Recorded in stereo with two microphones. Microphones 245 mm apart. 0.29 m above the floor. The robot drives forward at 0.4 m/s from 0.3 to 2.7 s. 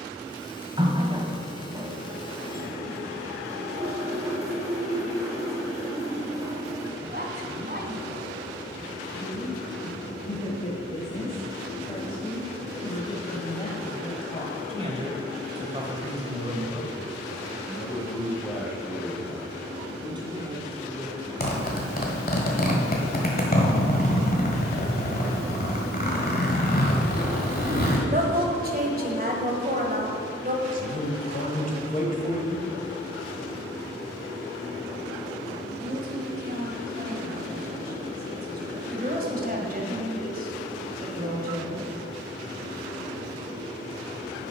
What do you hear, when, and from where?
0.8 s a running tap: 20° right (ahead or behind), 1.0 m; by 6.9 s 15° right (ahead or behind), 1.6 m
7.0 s a woman speaking: 40° right (ahead or behind), 1.8 m
9.1 s a woman speaking: 25° left (ahead or behind), 1.4 m
14.7 s a man speaking: 25° right (ahead or behind), 1.5 m
17.7 s a man speaking: centre (ahead or behind), 1.8 m
20.0 s a man speaking: 15° right (ahead or behind), 2.5 m
21.4 s a zipper: 40° left (ahead or behind), 1.6 m
28.1 s a woman speaking: 35° right (ahead or behind), 1.4 m
30.6 s a man speaking: 35° left (ahead or behind), 1.4 m
35.7 s a woman speaking: 40° right (ahead or behind), 1.7 m
38.9 s a woman speaking: 35° right (ahead or behind), 1.6 m